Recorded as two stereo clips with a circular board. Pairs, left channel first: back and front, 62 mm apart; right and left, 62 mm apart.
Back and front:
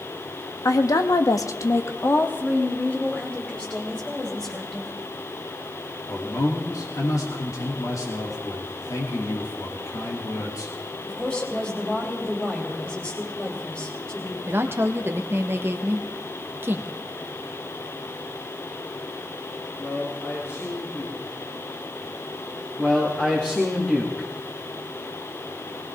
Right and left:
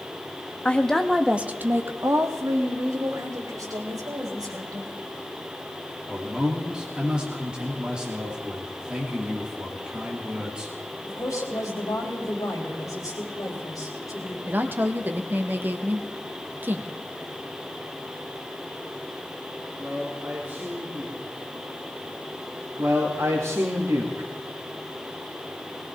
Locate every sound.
0.7 s a woman speaking: 160° right, 1.1 m; by 4.9 s 100° left, 4 m
6.1 s a man speaking: 165° left, 2.5 m
11.1 s a woman speaking: 110° right, 4 m
14.5 s a woman speaking: 40° left, 1.3 m
19.8 s a man speaking: 145° left, 3 m
22.8 s a man speaking: 110° left, 2 m